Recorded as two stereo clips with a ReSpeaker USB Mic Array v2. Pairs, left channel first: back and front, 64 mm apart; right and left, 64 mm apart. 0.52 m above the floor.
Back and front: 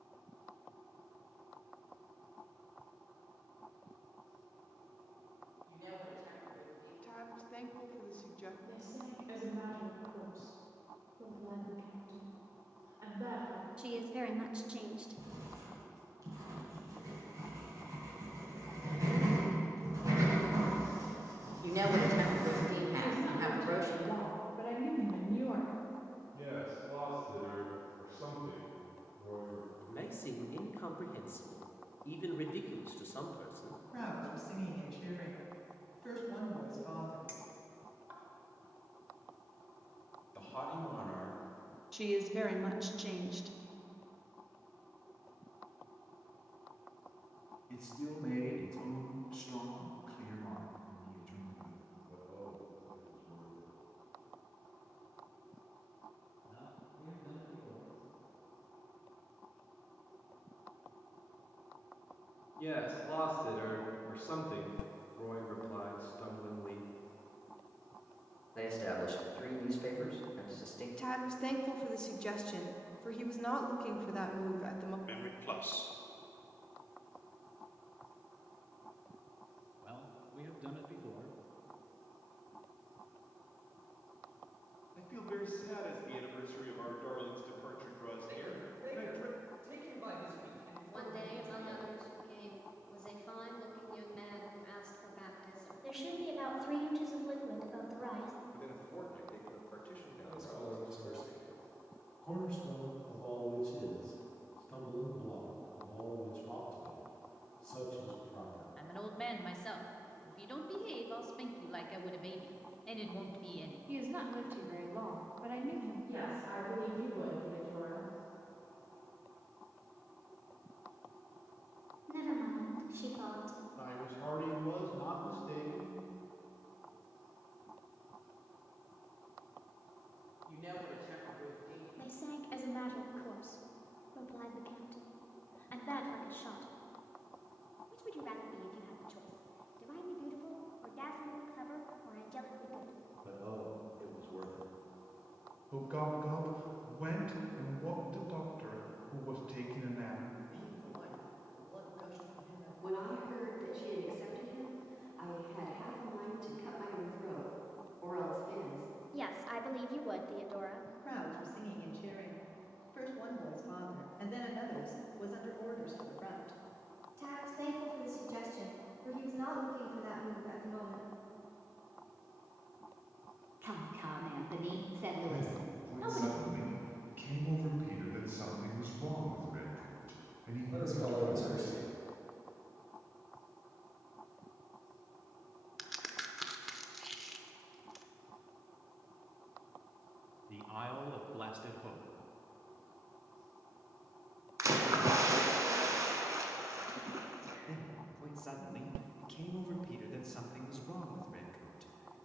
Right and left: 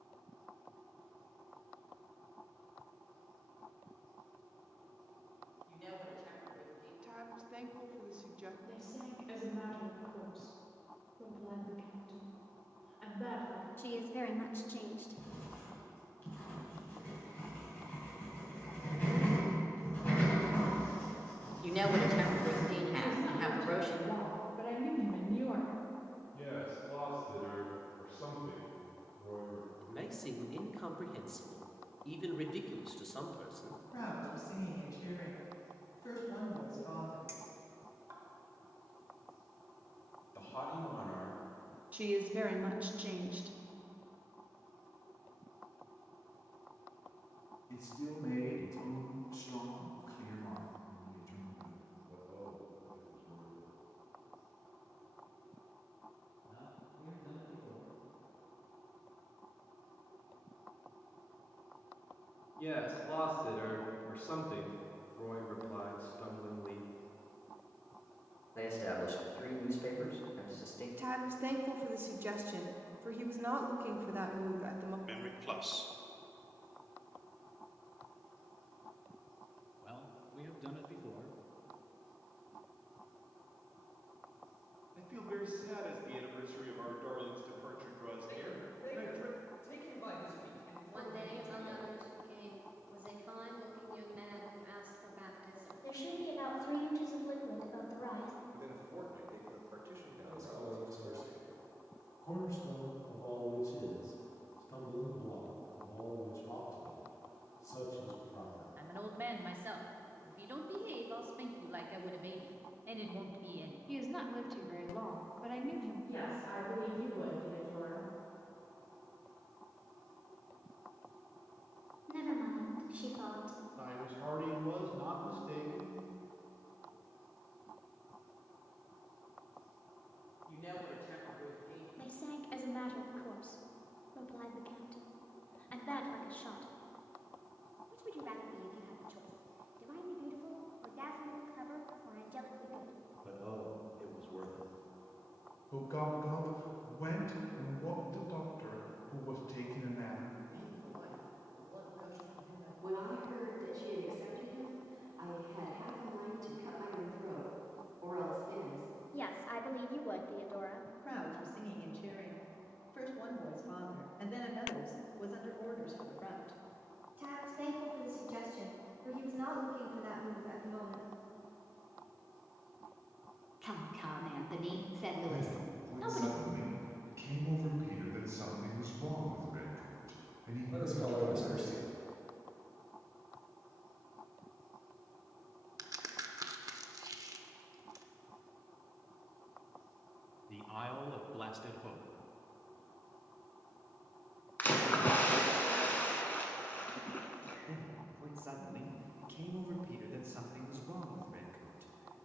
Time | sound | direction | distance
5.7 | a woman speaking | 5° right | 3 m
7.0 | a woman speaking | 140° left | 0.7 m
8.7 | a woman speaking | 5° right | 1.2 m
13.8 | a woman speaking | 65° right | 0.8 m
15.2 | writing | 30° right | 3 m
21.6 | a woman speaking | 10° left | 1.2 m
22.9 | a woman speaking | 125° right | 1.1 m
26.3 | a man speaking | 30° right | 1.6 m
29.8 | a man speaking | 170° right | 0.8 m
33.9 | a woman speaking | 95° right | 3 m
37.3 | a clink | 55° left | 1.0 m
40.4 | a man speaking | 110° right | 2 m
41.9 | a woman speaking | 80° left | 0.7 m
47.7 | a man speaking | 105° right | 2 m
52.1 | a man speaking | 50° left | 2 m
56.5 | a man speaking | 130° right | 2.5 m
62.6 | a man speaking | 135° right | 1.5 m
68.5 | a man speaking | 110° right | 1.5 m
71.0 | a woman speaking | 115° left | 0.8 m
75.1 | a man speaking | straight behind | 0.7 m
79.8 | a man speaking | straight ahead | 0.7 m
85.0 | a man speaking | 140° left | 1.2 m
88.3 | a man speaking | 45° right | 2 m
90.9 | a woman speaking | 125° left | 1.2 m
95.8 | a woman speaking | 90° right | 1.7 m
98.5 | a man speaking | 120° left | 1.1 m
100.2 | a man speaking | 80° left | 2.5 m
102.2 | a man speaking | 105° right | 3 m
108.8 | a woman speaking | 110° left | 0.8 m
113.9 | a woman speaking | 5° right | 1.0 m
116.0 | a woman speaking | 60° right | 3.5 m
122.1 | a woman speaking | 30° left | 1.5 m
123.8 | a man speaking | 145° left | 1.6 m
130.5 | a woman speaking | 55° right | 1.1 m
132.0 | a woman speaking | 145° right | 0.8 m
137.9 | a woman speaking | 115° left | 0.8 m
143.2 | a man speaking | 20° left | 1.1 m
145.7 | a man speaking | 70° right | 1.8 m
150.5 | a man speaking | 85° left | 2.5 m
152.8 | a woman speaking | 80° left | 3 m
159.1 | a woman speaking | 85° right | 0.7 m
161.0 | a woman speaking | 130° right | 1.0 m
167.2 | a woman speaking | 35° left | 3 m
173.6 | a woman speaking | 5° left | 0.8 m
175.3 | a man speaking | 55° left | 2.5 m
180.7 | a man speaking | 10° left | 2.5 m
185.8 | a crack | 90° left | 0.6 m
190.5 | a man speaking | straight ahead | 0.8 m
194.6 | a splash | 30° right | 1.0 m
197.7 | a man speaking | 105° left | 1.1 m